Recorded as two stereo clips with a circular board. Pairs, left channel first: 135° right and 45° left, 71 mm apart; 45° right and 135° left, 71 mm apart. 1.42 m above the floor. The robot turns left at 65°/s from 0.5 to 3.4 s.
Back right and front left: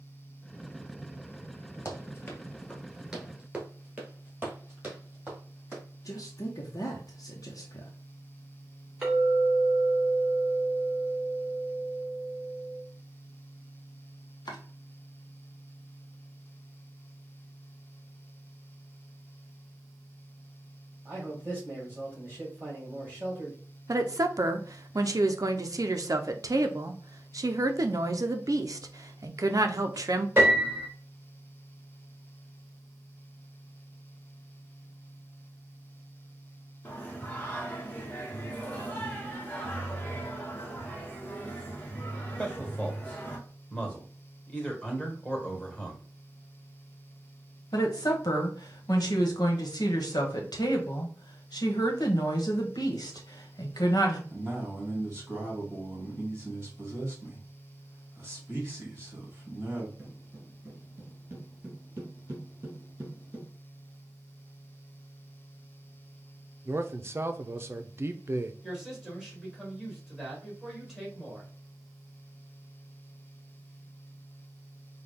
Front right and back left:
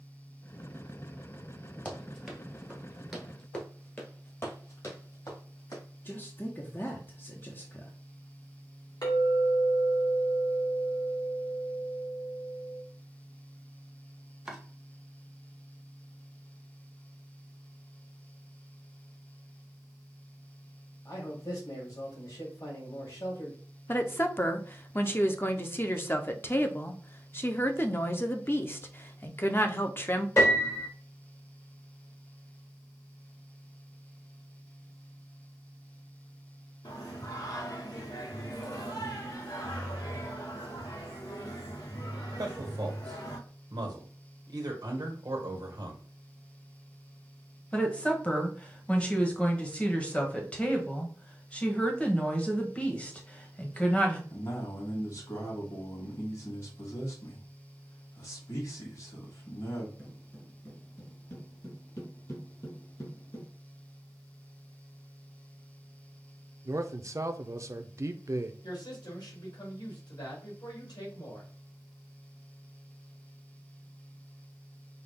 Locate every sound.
1.9 s running footsteps: 105° right, 2.0 m; by 5.8 s 15° right, 3.5 m
6.0 s a man speaking: 105° right, 0.8 m
9.0 s a clink: 35° right, 2.5 m
14.5 s chopping: 145° right, 0.9 m
21.1 s a man speaking: 20° right, 3 m
23.9 s a woman speaking: 10° left, 0.6 m
30.4 s a piano: 10° right, 1.6 m
36.9 s singing: 70° right, 1.1 m
42.4 s a man speaking: 150° left, 1.4 m
47.7 s a woman speaking: 115° right, 1.2 m
54.3 s a man speaking: 10° right, 2.5 m
60.0 s footsteps: 5° right, 1.6 m; by 63.5 s 10° right, 3.5 m
66.7 s a man speaking: 95° left, 0.5 m
68.6 s a woman speaking: 40° right, 2.5 m